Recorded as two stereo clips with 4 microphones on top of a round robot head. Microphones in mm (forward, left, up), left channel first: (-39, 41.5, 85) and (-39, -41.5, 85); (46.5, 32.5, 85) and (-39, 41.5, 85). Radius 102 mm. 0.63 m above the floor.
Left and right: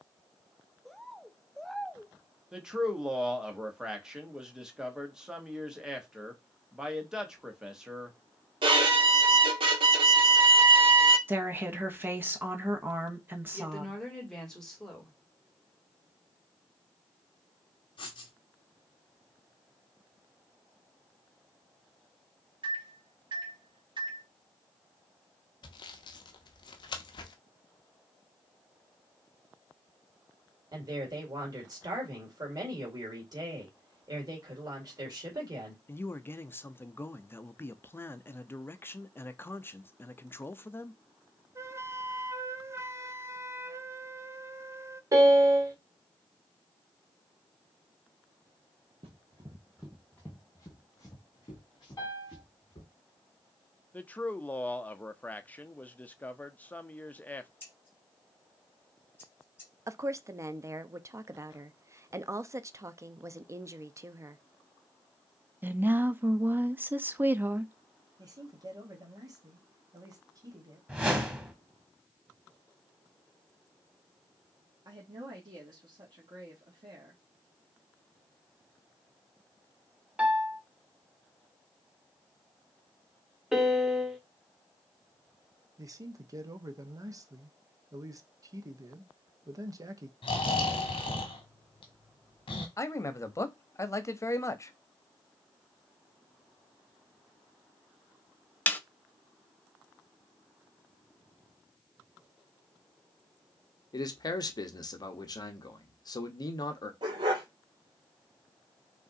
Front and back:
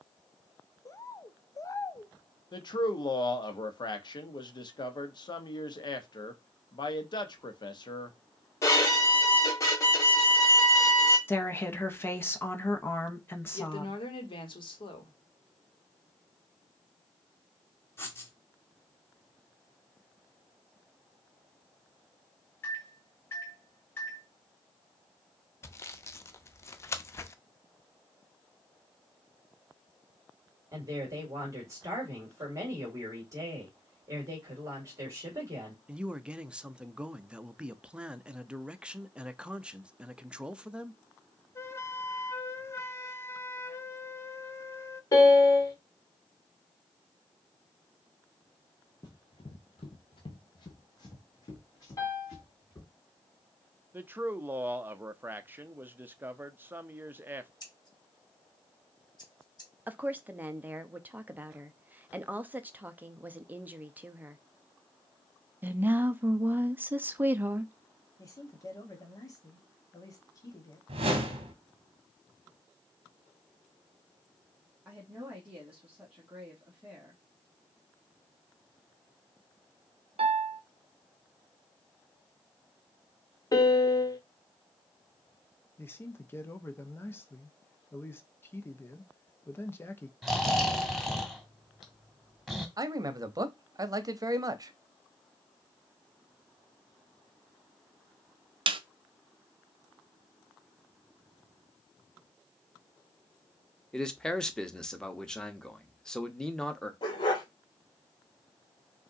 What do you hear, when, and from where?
0.8 s a bird: 5° left, 0.6 m
2.5 s a man speaking: 10° right, 1.0 m
8.6 s a violin: 65° right, 0.7 m
11.3 s a woman speaking: 45° right, 1.1 m
13.5 s a woman speaking: 5° left, 1.6 m
18.0 s writing: 55° left, 1.4 m
22.6 s a microwave: 75° right, 1.5 m
25.6 s sawing: 55° left, 0.6 m
30.7 s a woman speaking: 130° right, 2 m
35.9 s a man speaking: 110° left, 0.6 m
41.5 s a flute: 50° right, 0.6 m
45.1 s a piano: 50° right, 1.3 m
49.0 s running footsteps: 65° right, 0.8 m; by 52.9 s 45° left, 2.5 m
52.0 s a piano: 40° left, 2 m
53.9 s a man speaking: 140° left, 0.6 m
57.6 s scissors: 25° left, 1.9 m
59.9 s a woman speaking: 125° right, 0.6 m
65.6 s a woman speaking: 140° right, 0.6 m
68.2 s a man speaking: 50° right, 1.5 m
70.9 s a whoosh: 165° right, 1.1 m
74.8 s a woman speaking: 110° right, 1.5 m
80.2 s a piano: 170° right, 0.7 m
83.5 s a piano: 5° right, 0.8 m
85.8 s a man speaking: 60° right, 0.9 m
90.2 s snoring: 80° left, 1.3 m
92.8 s a man speaking: 140° left, 0.8 m
98.7 s a snare drum: 160° left, 0.7 m
103.9 s a man speaking: 75° left, 1.0 m
107.0 s a dog barking: 50° right, 0.9 m